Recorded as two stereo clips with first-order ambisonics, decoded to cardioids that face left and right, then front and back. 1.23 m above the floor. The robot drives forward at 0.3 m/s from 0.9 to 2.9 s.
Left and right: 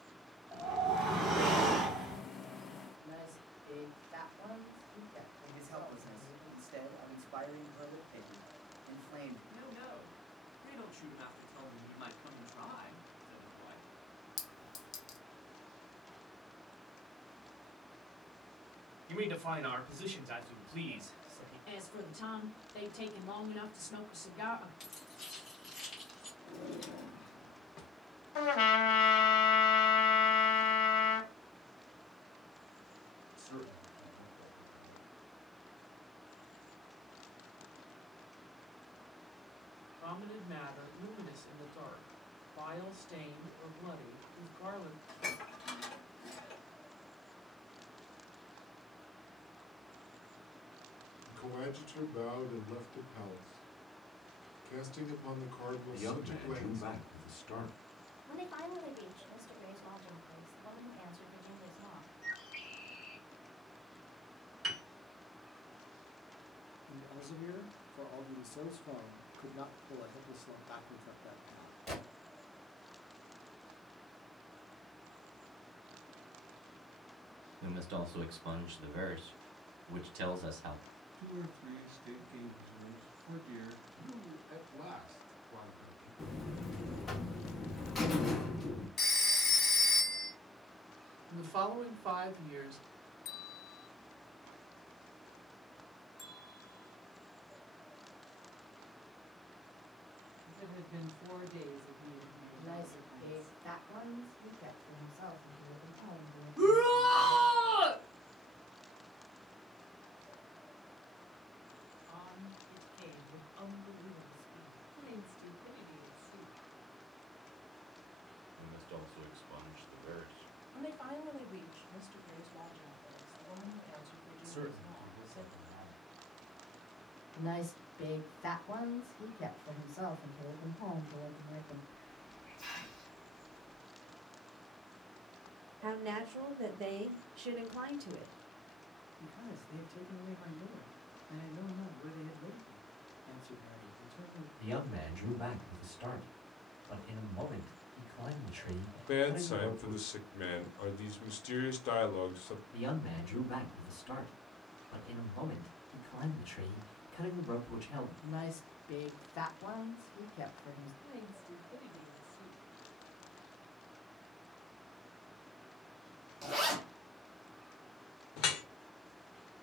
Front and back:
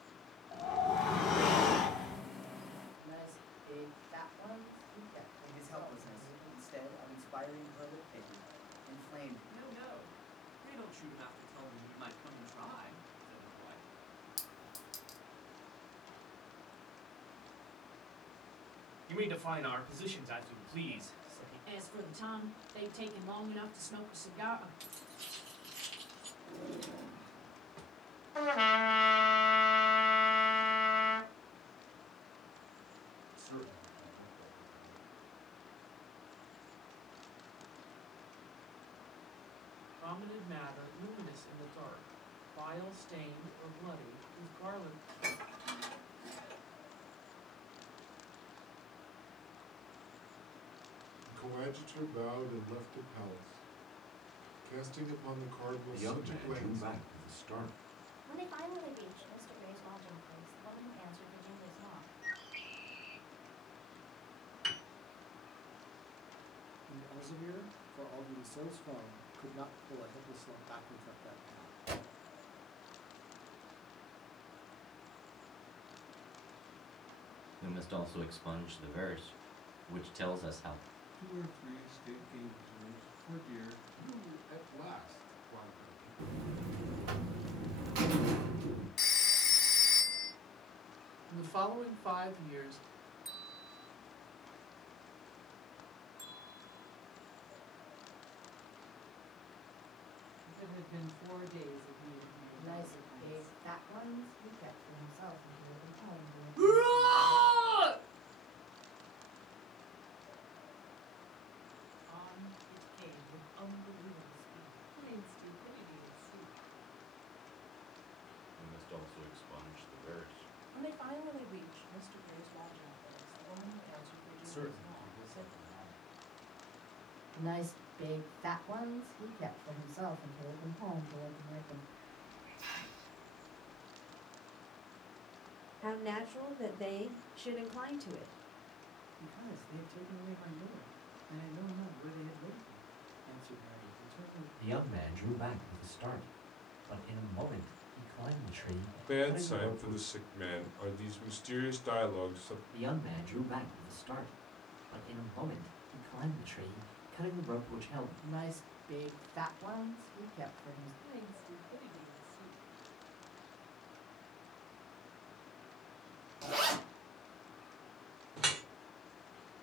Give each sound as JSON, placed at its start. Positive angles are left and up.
{"t": 0.5, "sound": "a whoosh", "azimuth_deg": -20, "distance_m": 1.1}
{"t": 3.0, "sound": "a woman speaking", "azimuth_deg": -175, "distance_m": 1.5}
{"t": 5.5, "sound": "a man speaking", "azimuth_deg": -85, "distance_m": 0.7}
{"t": 9.5, "sound": "a man speaking", "azimuth_deg": 130, "distance_m": 1.4}
{"t": 14.4, "sound": "a clink", "azimuth_deg": 75, "distance_m": 0.5}
{"t": 19.1, "sound": "a man speaking", "azimuth_deg": -145, "distance_m": 1.1}
{"t": 21.7, "sound": "a woman speaking", "azimuth_deg": 150, "distance_m": 1.4}
{"t": 24.8, "sound": "keys jangling", "azimuth_deg": 160, "distance_m": 1.3}
{"t": 26.4, "sound": "a drawer", "azimuth_deg": 135, "distance_m": 0.6}
{"t": 28.4, "sound": "a trumpet", "azimuth_deg": 85, "distance_m": 0.8}
{"t": 33.4, "sound": "a man speaking", "azimuth_deg": -170, "distance_m": 1.6}
{"t": 40.0, "sound": "a woman speaking", "azimuth_deg": 145, "distance_m": 1.5}
{"t": 45.1, "sound": "dishes clattering", "azimuth_deg": 160, "distance_m": 1.0}
{"t": 51.3, "sound": "a man speaking", "azimuth_deg": 160, "distance_m": 1.2}
{"t": 55.9, "sound": "a man speaking", "azimuth_deg": 140, "distance_m": 0.8}
{"t": 58.3, "sound": "a woman speaking", "azimuth_deg": -175, "distance_m": 1.8}
{"t": 62.2, "sound": "a bird", "azimuth_deg": 140, "distance_m": 1.2}
{"t": 64.6, "sound": "a piano", "azimuth_deg": -120, "distance_m": 0.8}
{"t": 66.9, "sound": "a man speaking", "azimuth_deg": 115, "distance_m": 0.5}
{"t": 71.9, "sound": "a gunshot", "azimuth_deg": 175, "distance_m": 2.0}
{"t": 77.6, "sound": "a man speaking", "azimuth_deg": -115, "distance_m": 1.0}
{"t": 81.2, "sound": "a man speaking", "azimuth_deg": -90, "distance_m": 0.9}
{"t": 83.9, "sound": "a man speaking", "azimuth_deg": -165, "distance_m": 1.8}
{"t": 86.2, "sound": "a buzzer", "azimuth_deg": 165, "distance_m": 0.6}
{"t": 89.0, "sound": "a phone ringing", "azimuth_deg": 45, "distance_m": 0.8}
{"t": 91.3, "sound": "a woman speaking", "azimuth_deg": -135, "distance_m": 0.9}
{"t": 93.2, "sound": "a bell", "azimuth_deg": 115, "distance_m": 1.0}
{"t": 96.2, "sound": "a bell", "azimuth_deg": 155, "distance_m": 2.5}
{"t": 100.5, "sound": "a woman speaking", "azimuth_deg": -160, "distance_m": 1.1}
{"t": 102.6, "sound": "a woman speaking", "azimuth_deg": 180, "distance_m": 2.0}
{"t": 106.6, "sound": "a shout", "azimuth_deg": -165, "distance_m": 1.1}
{"t": 112.1, "sound": "a man speaking", "azimuth_deg": 165, "distance_m": 1.9}
{"t": 115.0, "sound": "a woman speaking", "azimuth_deg": 160, "distance_m": 1.8}
{"t": 118.6, "sound": "a man speaking", "azimuth_deg": -110, "distance_m": 0.8}
{"t": 120.7, "sound": "a woman speaking", "azimuth_deg": 175, "distance_m": 1.2}
{"t": 124.4, "sound": "a man speaking", "azimuth_deg": -95, "distance_m": 0.9}
{"t": 127.3, "sound": "a woman speaking", "azimuth_deg": 145, "distance_m": 1.1}
{"t": 131.9, "sound": "a hiss", "azimuth_deg": 175, "distance_m": 0.8}
{"t": 135.8, "sound": "a woman speaking", "azimuth_deg": -90, "distance_m": 0.6}
{"t": 139.2, "sound": "a man speaking", "azimuth_deg": 165, "distance_m": 1.0}
{"t": 144.6, "sound": "a man speaking", "azimuth_deg": 180, "distance_m": 1.7}
{"t": 148.9, "sound": "a man speaking", "azimuth_deg": 85, "distance_m": 0.6}
{"t": 152.7, "sound": "a man speaking", "azimuth_deg": 150, "distance_m": 2.5}
{"t": 158.2, "sound": "a woman speaking", "azimuth_deg": 125, "distance_m": 0.6}
{"t": 161.0, "sound": "a woman speaking", "azimuth_deg": 170, "distance_m": 1.9}
{"t": 166.4, "sound": "a zipper", "azimuth_deg": -175, "distance_m": 1.2}
{"t": 168.4, "sound": "dripping", "azimuth_deg": 120, "distance_m": 0.7}